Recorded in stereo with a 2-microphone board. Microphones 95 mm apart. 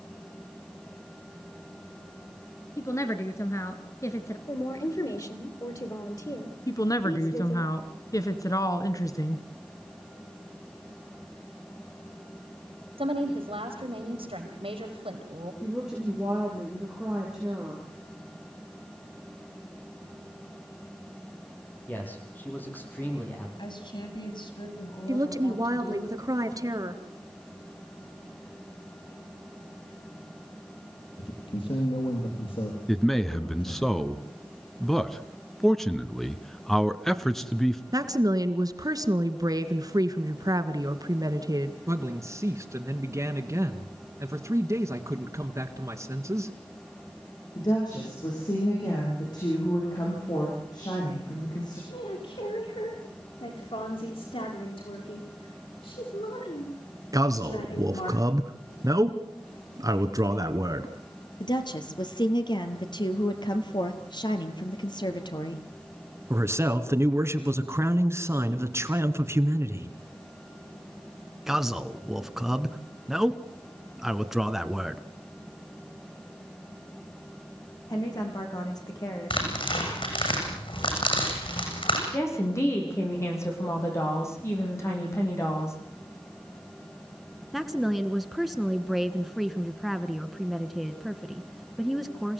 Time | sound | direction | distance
2.8 | a woman speaking | 30° left (ahead or behind) | 1.8 m
4.5 | a woman speaking | 45° left (ahead or behind) | 3 m
6.7 | a woman speaking | 40° left (ahead or behind) | 1.6 m
13.0 | a woman speaking | 75° right (ahead or behind) | 5 m
15.6 | a woman speaking | 5° right (ahead or behind) | 4.5 m
21.9 | a man speaking | 20° left (ahead or behind) | 7 m
23.6 | a woman speaking | 60° left (ahead or behind) | 6 m
25.1 | a woman speaking | 40° right (ahead or behind) | 2 m
31.2 | a man speaking | 65° left (ahead or behind) | 4.5 m
32.9 | a man speaking | 5° left (ahead or behind) | 1.3 m
37.9 | a woman speaking | 40° right (ahead or behind) | 1.8 m
41.9 | a man speaking | 35° right (ahead or behind) | 1.6 m
47.5 | a woman speaking | 50° left (ahead or behind) | 8 m
51.9 | a woman speaking | 75° left (ahead or behind) | 9 m
57.1 | a man speaking | 40° right (ahead or behind) | 1.3 m
61.4 | a woman speaking | 55° left (ahead or behind) | 2.5 m
66.3 | a man speaking | 30° right (ahead or behind) | 1.9 m
71.5 | a man speaking | 5° right (ahead or behind) | 1.3 m
77.9 | a woman speaking | 45° left (ahead or behind) | 6.5 m
79.3 | tearing paper | 65° left (ahead or behind) | 7.5 m
82.1 | a woman speaking | 30° left (ahead or behind) | 6.5 m
87.5 | a woman speaking | centre (ahead or behind) | 1.2 m